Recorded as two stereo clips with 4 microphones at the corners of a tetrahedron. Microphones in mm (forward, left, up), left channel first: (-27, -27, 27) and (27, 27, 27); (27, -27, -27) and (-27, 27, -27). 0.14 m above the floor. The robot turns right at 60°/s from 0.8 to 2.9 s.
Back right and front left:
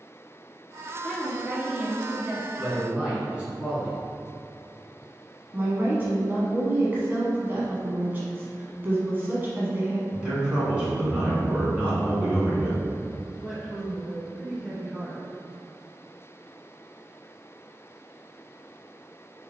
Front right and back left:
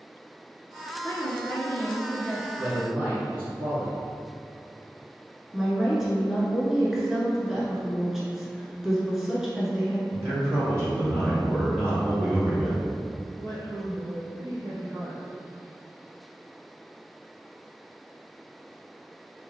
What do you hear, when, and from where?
1.0 s a woman speaking: 45° right, 1.3 m; by 2.5 s 40° left, 1.3 m
2.6 s a man speaking: 90° left, 1.9 m; by 4.0 s 110° left, 1.9 m
5.5 s a woman speaking: 60° left, 1.1 m
10.1 s a man speaking: 115° left, 2.0 m
13.4 s a woman speaking: 130° left, 1.9 m